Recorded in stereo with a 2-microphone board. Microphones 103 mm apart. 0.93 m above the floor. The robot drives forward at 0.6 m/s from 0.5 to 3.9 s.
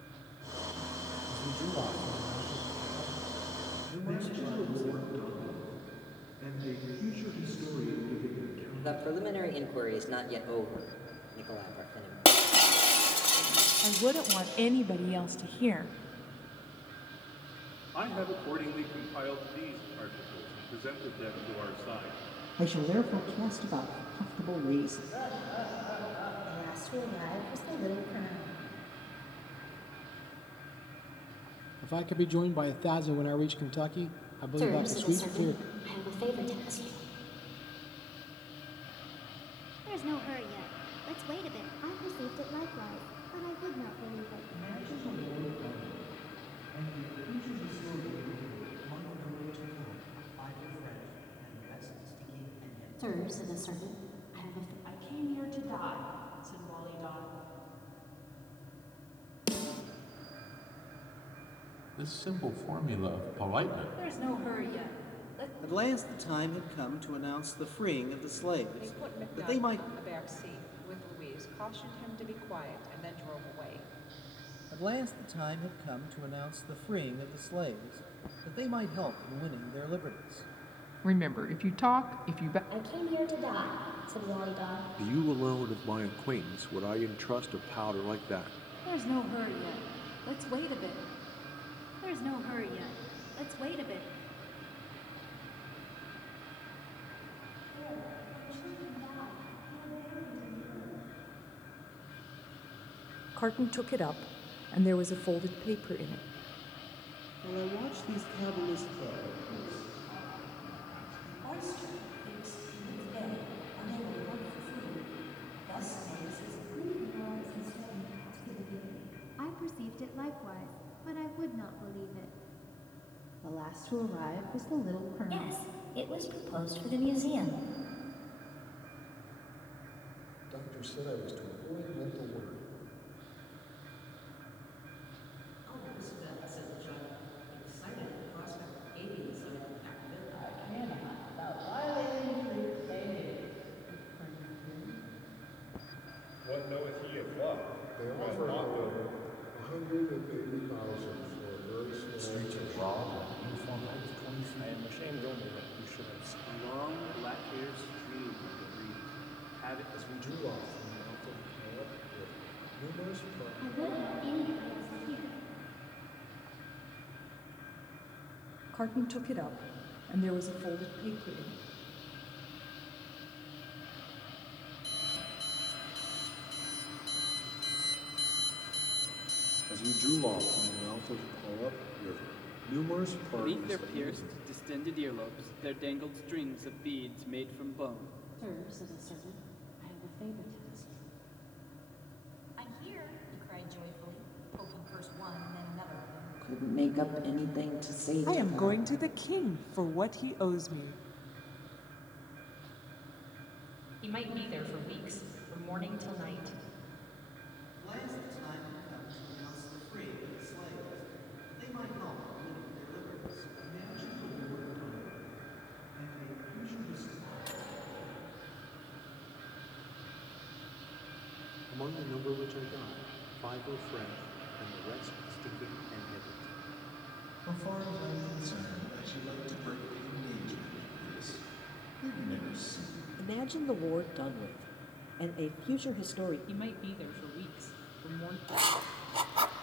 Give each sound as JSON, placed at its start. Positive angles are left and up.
{"t": 1.3, "sound": "a man speaking", "side_deg": 20, "distance_m": 5.0}
{"t": 4.0, "sound": "a man speaking", "side_deg": 15, "distance_m": 7.5}
{"t": 8.8, "sound": "a man speaking", "side_deg": 75, "distance_m": 2.0}
{"t": 12.2, "sound": "breaking glass", "side_deg": 65, "distance_m": 1.4}
{"t": 13.8, "sound": "a woman speaking", "side_deg": 15, "distance_m": 0.8}
{"t": 17.9, "sound": "a man speaking", "side_deg": 15, "distance_m": 3.0}
{"t": 22.6, "sound": "a man speaking", "side_deg": -55, "distance_m": 1.2}
{"t": 25.1, "sound": "laughter", "side_deg": 80, "distance_m": 6.0}
{"t": 26.5, "sound": "a woman speaking", "side_deg": 45, "distance_m": 4.5}
{"t": 31.8, "sound": "a man speaking", "side_deg": 50, "distance_m": 0.6}
{"t": 34.6, "sound": "a woman speaking", "side_deg": 70, "distance_m": 4.0}
{"t": 39.9, "sound": "a woman speaking", "side_deg": -5, "distance_m": 0.8}
{"t": 41.8, "sound": "a woman speaking", "side_deg": 35, "distance_m": 1.4}
{"t": 44.5, "sound": "a man speaking", "side_deg": 85, "distance_m": 4.5}
{"t": 48.8, "sound": "a man speaking", "side_deg": 75, "distance_m": 7.0}
{"t": 53.0, "sound": "a woman speaking", "side_deg": 40, "distance_m": 1.9}
{"t": 54.8, "sound": "a woman speaking", "side_deg": 35, "distance_m": 8.5}
{"t": 59.5, "sound": "a snare drum", "side_deg": 45, "distance_m": 1.3}
{"t": 62.0, "sound": "a man speaking", "side_deg": -45, "distance_m": 1.8}
{"t": 64.0, "sound": "a woman speaking", "side_deg": 25, "distance_m": 3.5}
{"t": 65.6, "sound": "a man speaking", "side_deg": 70, "distance_m": 1.1}
{"t": 68.8, "sound": "a woman speaking", "side_deg": 5, "distance_m": 3.0}
{"t": 74.7, "sound": "a man speaking", "side_deg": -50, "distance_m": 0.5}
{"t": 81.0, "sound": "a woman speaking", "side_deg": -10, "distance_m": 0.6}
{"t": 82.7, "sound": "a woman speaking", "side_deg": -45, "distance_m": 4.5}
{"t": 85.0, "sound": "a man speaking", "side_deg": -20, "distance_m": 0.5}
{"t": 88.8, "sound": "a woman speaking", "side_deg": 40, "distance_m": 1.9}
{"t": 92.0, "sound": "a woman speaking", "side_deg": -15, "distance_m": 2.0}
{"t": 97.7, "sound": "a woman speaking", "side_deg": 65, "distance_m": 9.0}
{"t": 103.4, "sound": "a woman speaking", "side_deg": 20, "distance_m": 0.5}
{"t": 107.4, "sound": "a woman speaking", "side_deg": 70, "distance_m": 1.6}
{"t": 109.0, "sound": "a man speaking", "side_deg": 40, "distance_m": 5.5}
{"t": 111.2, "sound": "a woman speaking", "side_deg": 80, "distance_m": 6.5}
{"t": 116.8, "sound": "a woman speaking", "side_deg": 50, "distance_m": 9.0}
{"t": 119.4, "sound": "a woman speaking", "side_deg": 35, "distance_m": 1.8}
{"t": 123.4, "sound": "a woman speaking", "side_deg": 25, "distance_m": 1.4}
{"t": 125.3, "sound": "a woman speaking", "side_deg": 15, "distance_m": 4.0}
{"t": 130.4, "sound": "a man speaking", "side_deg": 80, "distance_m": 4.0}
{"t": 135.7, "sound": "a woman speaking", "side_deg": 65, "distance_m": 10.0}
{"t": 140.3, "sound": "a woman speaking", "side_deg": 60, "distance_m": 6.0}
{"t": 146.4, "sound": "a man speaking", "side_deg": 60, "distance_m": 4.5}
{"t": 148.0, "sound": "a man speaking", "side_deg": 80, "distance_m": 4.5}
{"t": 152.2, "sound": "a man speaking", "side_deg": 75, "distance_m": 4.5}
{"t": 154.6, "sound": "a man speaking", "side_deg": -30, "distance_m": 1.9}
{"t": 156.4, "sound": "a man speaking", "side_deg": 15, "distance_m": 2.5}
{"t": 159.9, "sound": "a man speaking", "side_deg": 60, "distance_m": 3.0}
{"t": 163.6, "sound": "a woman speaking", "side_deg": 10, "distance_m": 8.0}
{"t": 168.7, "sound": "a woman speaking", "side_deg": -5, "distance_m": 1.2}
{"t": 174.8, "sound": "an alarm clock", "side_deg": -35, "distance_m": 5.0}
{"t": 179.7, "sound": "a man speaking", "side_deg": 25, "distance_m": 2.0}
{"t": 183.4, "sound": "a man speaking", "side_deg": -10, "distance_m": 1.2}
{"t": 188.4, "sound": "a woman speaking", "side_deg": 10, "distance_m": 2.5}
{"t": 192.6, "sound": "a woman speaking", "side_deg": -35, "distance_m": 3.0}
{"t": 196.4, "sound": "a woman speaking", "side_deg": 65, "distance_m": 1.4}
{"t": 198.3, "sound": "a woman speaking", "side_deg": 35, "distance_m": 0.5}
{"t": 204.0, "sound": "a woman speaking", "side_deg": -15, "distance_m": 4.5}
{"t": 207.7, "sound": "a man speaking", "side_deg": 85, "distance_m": 9.0}
{"t": 213.6, "sound": "a man speaking", "side_deg": 85, "distance_m": 7.5}
{"t": 217.2, "sound": "a microwave", "side_deg": 40, "distance_m": 4.0}
{"t": 221.7, "sound": "a man speaking", "side_deg": -5, "distance_m": 3.0}
{"t": 227.5, "sound": "a man speaking", "side_deg": 55, "distance_m": 4.5}
{"t": 233.2, "sound": "a man speaking", "side_deg": 55, "distance_m": 1.1}
{"t": 236.5, "sound": "a woman speaking", "side_deg": 70, "distance_m": 1.1}
{"t": 238.5, "sound": "writing", "side_deg": -55, "distance_m": 0.8}